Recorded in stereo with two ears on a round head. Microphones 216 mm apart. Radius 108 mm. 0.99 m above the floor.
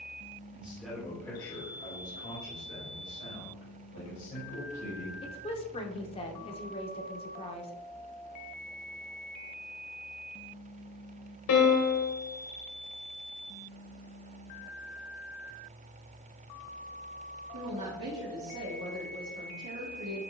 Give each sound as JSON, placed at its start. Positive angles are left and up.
{"t": 0.5, "sound": "a man speaking", "side_deg": -10, "distance_m": 1.7}
{"t": 5.2, "sound": "a woman speaking", "side_deg": 25, "distance_m": 0.8}
{"t": 11.5, "sound": "a piano", "side_deg": 70, "distance_m": 1.2}
{"t": 17.5, "sound": "a woman speaking", "side_deg": -50, "distance_m": 1.7}